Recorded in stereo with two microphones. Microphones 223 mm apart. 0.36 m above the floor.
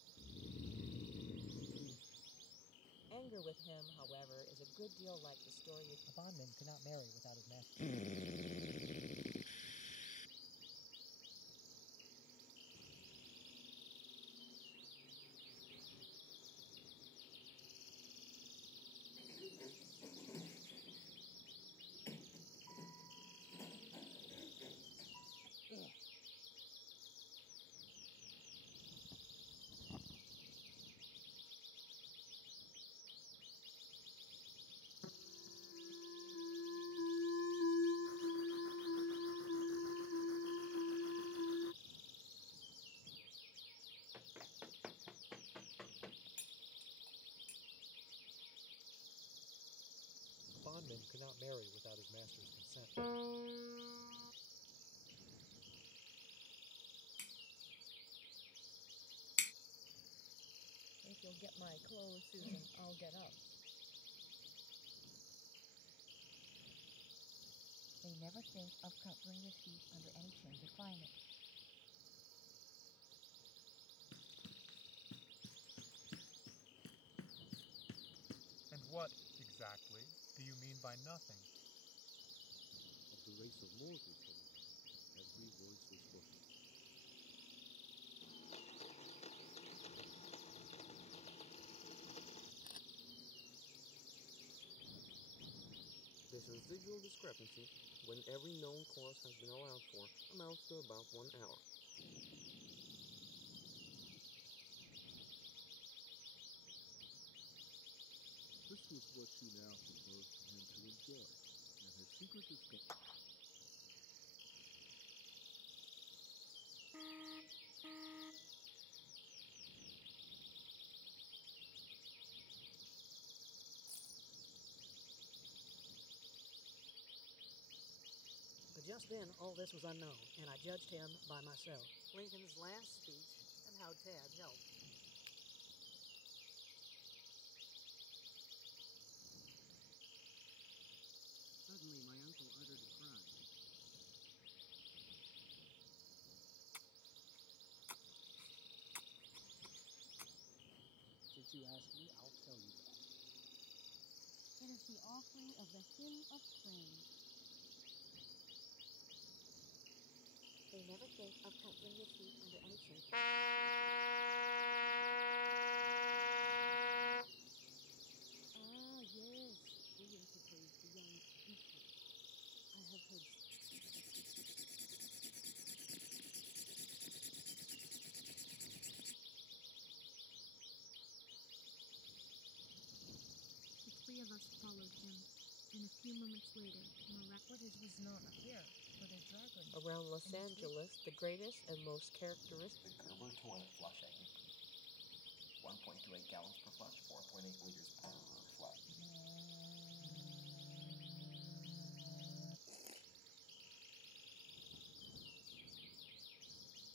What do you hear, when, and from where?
0.2 s snoring: 40° left (ahead or behind)
3.1 s a woman speaking: 25° left (ahead or behind)
6.1 s a man speaking: 35° left (ahead or behind)
7.8 s a drill: 35° left (ahead or behind)
12.7 s an explosion: 75° left (ahead or behind)
19.1 s a sliding door: 10° left (ahead or behind)
25.7 s a gasp: 40° left (ahead or behind)
28.7 s breathing: 5° left (ahead or behind)
35.0 s an alarm: 85° left
44.1 s running footsteps: 10° right (ahead or behind); by 46.3 s 5° left (ahead or behind)
46.4 s cutlery clinking: 55° left (ahead or behind)
50.5 s a man speaking: 30° right (ahead or behind)
53.0 s a piano: 35° right (ahead or behind)
57.2 s a clap: 55° left (ahead or behind)
61.0 s a woman speaking: 45° left (ahead or behind)
62.4 s a whoosh: 35° left (ahead or behind)
68.0 s a woman speaking: 5° left (ahead or behind)
74.1 s running footsteps: 90° left; by 78.4 s 70° left (ahead or behind)
78.7 s a man speaking: 10° left (ahead or behind)
83.1 s a man speaking: 70° left (ahead or behind)
88.2 s a blender: 30° left (ahead or behind)
92.6 s a camera shutter: 40° left (ahead or behind)
96.3 s a man speaking: 20° left (ahead or behind)
101.9 s an explosion: 40° left (ahead or behind)
108.7 s a man speaking: 70° left (ahead or behind)
112.9 s a clap: 10° left (ahead or behind)
116.9 s an alarm: 10° right (ahead or behind)
123.9 s a dropped coin: 30° left (ahead or behind)
128.8 s a man speaking: 20° right (ahead or behind)
132.1 s a man speaking: 10° left (ahead or behind)
135.3 s a finger snap: 25° right (ahead or behind)
141.6 s a man speaking: 65° left (ahead or behind)
146.7 s breathing: 10° right (ahead or behind)
151.3 s a man speaking: 20° right (ahead or behind)
154.6 s a woman speaking: 30° left (ahead or behind)
160.7 s a woman speaking: 20° right (ahead or behind)
163.1 s a trumpet: 40° left (ahead or behind)
168.5 s a woman speaking: 35° left (ahead or behind)
173.5 s writing: 50° left (ahead or behind)
183.9 s a woman speaking: 55° left (ahead or behind)
187.5 s a woman speaking: 55° left (ahead or behind)
189.7 s a woman speaking: 30° left (ahead or behind)
192.8 s a toilet flushing: 25° left (ahead or behind)
198.9 s singing: 55° left (ahead or behind)
202.7 s crushing: 30° right (ahead or behind)